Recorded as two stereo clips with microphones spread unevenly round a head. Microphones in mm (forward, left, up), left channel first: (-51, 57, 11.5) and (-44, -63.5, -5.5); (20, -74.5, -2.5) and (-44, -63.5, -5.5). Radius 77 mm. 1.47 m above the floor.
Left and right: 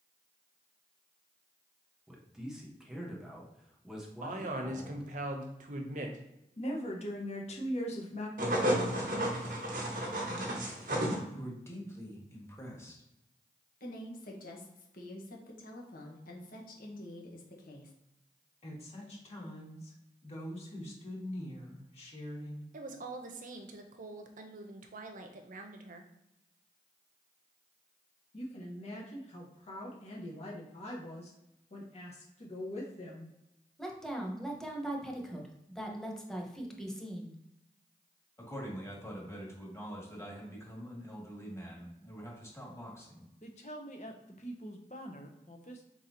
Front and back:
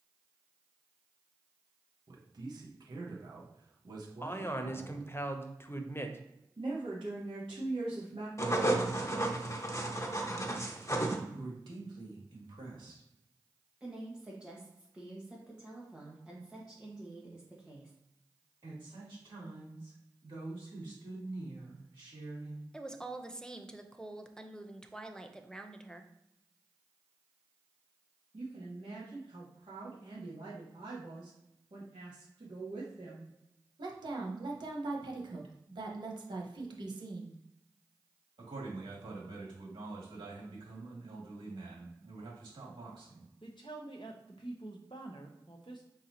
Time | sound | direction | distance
2.1 | a man speaking | 170° right | 1.3 m
4.2 | a man speaking | 65° right | 0.8 m
6.6 | a woman speaking | 130° left | 1.3 m
8.4 | writing | 50° right | 1.1 m
11.3 | a woman speaking | 160° left | 1.9 m
13.8 | a woman speaking | 85° left | 1.3 m
18.6 | a woman speaking | 125° left | 2.5 m
22.7 | a woman speaking | 85° right | 0.7 m
28.3 | a woman speaking | 125° left | 1.2 m
33.8 | a woman speaking | straight behind | 1.3 m
38.4 | a man speaking | 160° left | 2.5 m
43.4 | a woman speaking | 40° left | 0.7 m